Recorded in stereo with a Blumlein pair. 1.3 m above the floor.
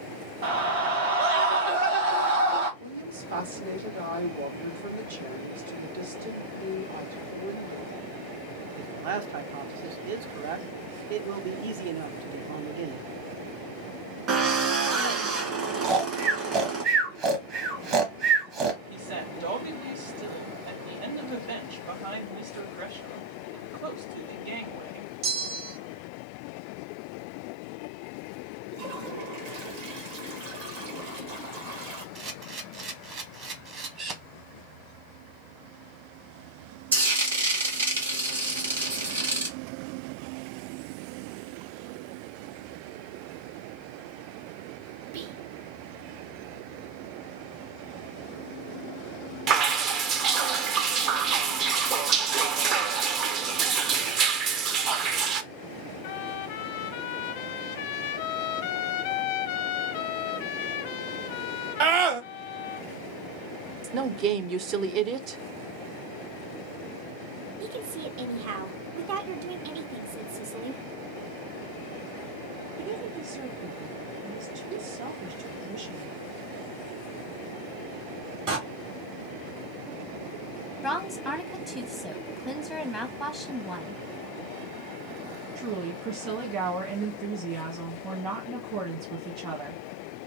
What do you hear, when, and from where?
0.4 s a scream: 50° right, 1.3 m
2.8 s a woman speaking: 70° right, 1.6 m
8.8 s a man speaking: 55° right, 0.8 m
14.3 s a drill: 35° right, 1.3 m
15.8 s snoring: 35° right, 1.1 m
18.9 s a woman speaking: 55° right, 1.7 m
25.2 s a bell: 40° right, 0.6 m
28.7 s a toilet flushing: 50° right, 1.2 m
32.1 s a camera shutter: 35° right, 1.1 m
36.9 s frying: 70° right, 1.4 m
45.1 s whispering: 50° right, 0.8 m
49.5 s dripping: 35° right, 0.6 m
56.0 s a trumpet: 50° left, 0.6 m
61.8 s a scream: 45° right, 1.4 m
63.8 s a woman speaking: 35° right, 0.6 m
67.6 s a woman speaking: 50° right, 0.8 m
72.8 s a woman speaking: 40° right, 1.8 m
78.5 s a door slam: 45° right, 2 m
80.8 s a woman speaking: 5° right, 0.7 m
85.5 s a woman speaking: 35° right, 1.1 m